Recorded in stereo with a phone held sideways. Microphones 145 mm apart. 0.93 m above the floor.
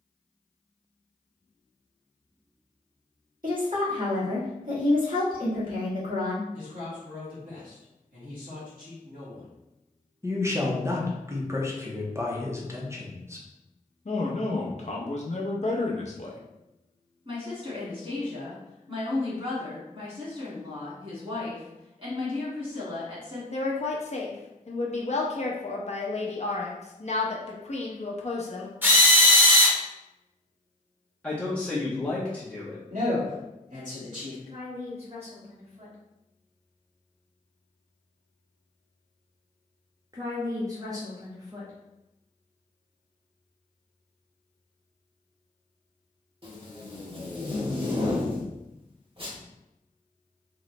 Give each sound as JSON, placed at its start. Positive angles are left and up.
{"t": 3.4, "sound": "a woman speaking", "side_deg": -70, "distance_m": 1.7}
{"t": 6.5, "sound": "a man speaking", "side_deg": -70, "distance_m": 1.8}
{"t": 10.2, "sound": "a man speaking", "side_deg": -20, "distance_m": 0.6}
{"t": 14.1, "sound": "a man speaking", "side_deg": 55, "distance_m": 0.6}
{"t": 17.2, "sound": "a woman speaking", "side_deg": -40, "distance_m": 1.5}
{"t": 23.5, "sound": "a woman speaking", "side_deg": 50, "distance_m": 0.7}
{"t": 28.8, "sound": "a drill", "side_deg": -15, "distance_m": 0.7}
{"t": 31.2, "sound": "a man speaking", "side_deg": 5, "distance_m": 0.8}
{"t": 32.9, "sound": "a man speaking", "side_deg": -65, "distance_m": 1.6}
{"t": 34.5, "sound": "a woman speaking", "side_deg": -45, "distance_m": 1.6}
{"t": 40.1, "sound": "a woman speaking", "side_deg": -25, "distance_m": 0.7}
{"t": 46.4, "sound": "tape being pulled", "side_deg": -40, "distance_m": 0.9}